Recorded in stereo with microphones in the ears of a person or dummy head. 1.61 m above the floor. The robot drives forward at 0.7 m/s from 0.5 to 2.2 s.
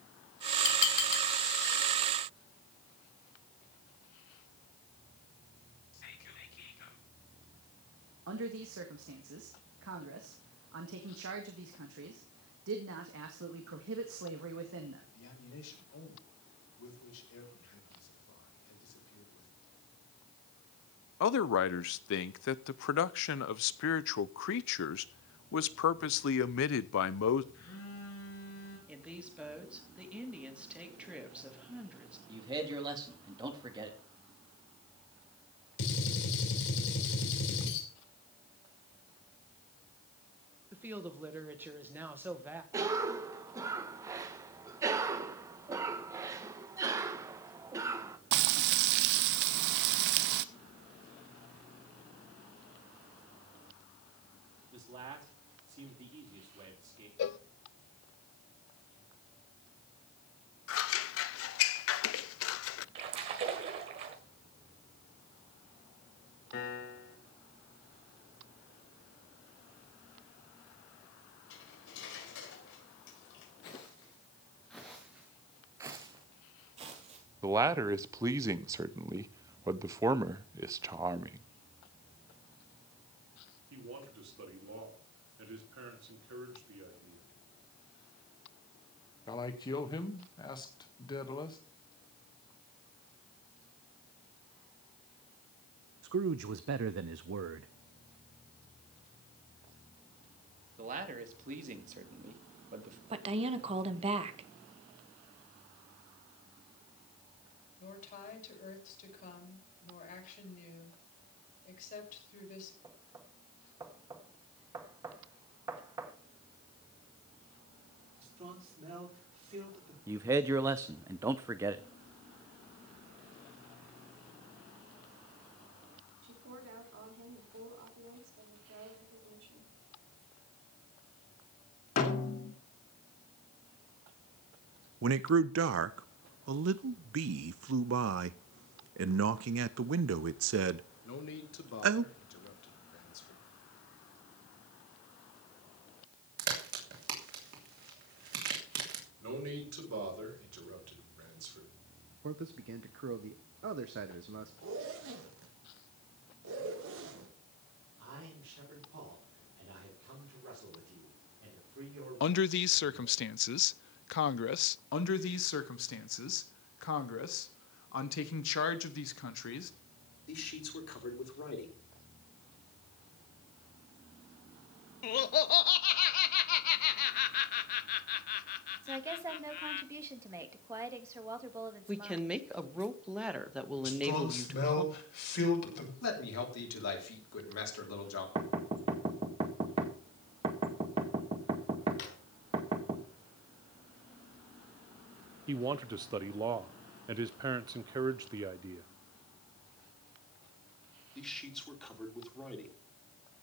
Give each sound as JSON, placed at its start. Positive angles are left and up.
{"t": 0.7, "sound": "dishes clattering", "side_deg": 65, "distance_m": 3.0}
{"t": 5.9, "sound": "whispering", "side_deg": 50, "distance_m": 2.0}
{"t": 8.3, "sound": "a man speaking", "side_deg": -75, "distance_m": 1.9}
{"t": 15.1, "sound": "a man speaking", "side_deg": 80, "distance_m": 6.0}
{"t": 21.2, "sound": "a man speaking", "side_deg": 60, "distance_m": 0.7}
{"t": 27.5, "sound": "a phone buzzing", "side_deg": 75, "distance_m": 6.0}
{"t": 28.9, "sound": "a woman speaking", "side_deg": -10, "distance_m": 3.0}
{"t": 32.3, "sound": "a man speaking", "side_deg": -25, "distance_m": 2.5}
{"t": 35.8, "sound": "a gunshot", "side_deg": 65, "distance_m": 3.0}
{"t": 40.7, "sound": "a woman speaking", "side_deg": -10, "distance_m": 1.7}
{"t": 42.7, "sound": "a cough", "side_deg": -20, "distance_m": 1.2}
{"t": 48.3, "sound": "frying", "side_deg": -65, "distance_m": 0.7}
{"t": 54.7, "sound": "a man speaking", "side_deg": -35, "distance_m": 2.5}
{"t": 57.2, "sound": "a cowbell", "side_deg": 60, "distance_m": 0.6}
{"t": 60.7, "sound": "scissors", "side_deg": 80, "distance_m": 0.5}
{"t": 63.0, "sound": "a splash", "side_deg": -35, "distance_m": 1.6}
{"t": 66.5, "sound": "a piano", "side_deg": 45, "distance_m": 1.4}
{"t": 71.5, "sound": "cutlery clinking", "side_deg": 70, "distance_m": 4.5}
{"t": 73.6, "sound": "footsteps", "side_deg": 25, "distance_m": 1.7}
{"t": 77.4, "sound": "a man speaking", "side_deg": -20, "distance_m": 0.9}
{"t": 83.7, "sound": "a man speaking", "side_deg": -70, "distance_m": 3.5}
{"t": 89.3, "sound": "a man speaking", "side_deg": 20, "distance_m": 1.5}
{"t": 96.0, "sound": "a man speaking", "side_deg": -65, "distance_m": 0.5}
{"t": 100.8, "sound": "a man speaking", "side_deg": -50, "distance_m": 2.5}
{"t": 103.1, "sound": "a woman speaking", "side_deg": -40, "distance_m": 1.6}
{"t": 107.8, "sound": "a woman speaking", "side_deg": 45, "distance_m": 5.5}
{"t": 112.8, "sound": "knocking", "side_deg": -20, "distance_m": 1.8}
{"t": 118.2, "sound": "a man speaking", "side_deg": -40, "distance_m": 4.0}
{"t": 120.1, "sound": "a man speaking", "side_deg": -15, "distance_m": 0.7}
{"t": 126.2, "sound": "a woman speaking", "side_deg": -65, "distance_m": 5.0}
{"t": 132.0, "sound": "a snare drum", "side_deg": 40, "distance_m": 2.5}
{"t": 135.0, "sound": "a man speaking", "side_deg": -65, "distance_m": 0.5}
{"t": 141.0, "sound": "a man speaking", "side_deg": 65, "distance_m": 1.4}
{"t": 146.4, "sound": "a crack", "side_deg": -50, "distance_m": 3.0}
{"t": 149.2, "sound": "a man speaking", "side_deg": -80, "distance_m": 6.5}
{"t": 152.2, "sound": "a man speaking", "side_deg": -55, "distance_m": 0.8}
{"t": 154.6, "sound": "a zipper", "side_deg": -80, "distance_m": 2.0}
{"t": 158.0, "sound": "a man speaking", "side_deg": -75, "distance_m": 6.0}
{"t": 162.2, "sound": "a man speaking", "side_deg": 65, "distance_m": 0.5}
{"t": 164.9, "sound": "a man speaking", "side_deg": 70, "distance_m": 1.1}
{"t": 170.3, "sound": "a man speaking", "side_deg": 60, "distance_m": 3.0}
{"t": 175.0, "sound": "laughter", "side_deg": 50, "distance_m": 0.5}
{"t": 178.8, "sound": "a woman speaking", "side_deg": -20, "distance_m": 2.0}
{"t": 181.9, "sound": "a woman speaking", "side_deg": -10, "distance_m": 1.5}
{"t": 183.8, "sound": "a man speaking", "side_deg": 60, "distance_m": 7.0}
{"t": 186.0, "sound": "a man speaking", "side_deg": 85, "distance_m": 4.5}
{"t": 188.3, "sound": "knocking", "side_deg": -30, "distance_m": 1.9}
{"t": 192.0, "sound": "a drawer", "side_deg": 55, "distance_m": 4.0}
{"t": 195.5, "sound": "a man speaking", "side_deg": -20, "distance_m": 0.6}
{"t": 201.2, "sound": "a man speaking", "side_deg": 0, "distance_m": 3.5}